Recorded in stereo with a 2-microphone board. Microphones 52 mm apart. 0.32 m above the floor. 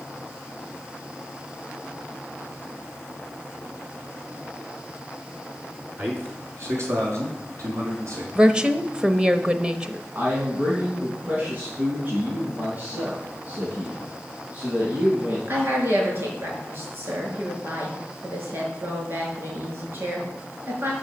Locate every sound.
6.0 s a man speaking: 50° right (ahead or behind), 4.5 m; by 8.2 s 70° right (ahead or behind), 5.5 m
8.3 s a woman speaking: 15° right (ahead or behind), 1.0 m
10.2 s a man speaking: 30° right (ahead or behind), 3.5 m
15.5 s a woman speaking: 45° right (ahead or behind), 5 m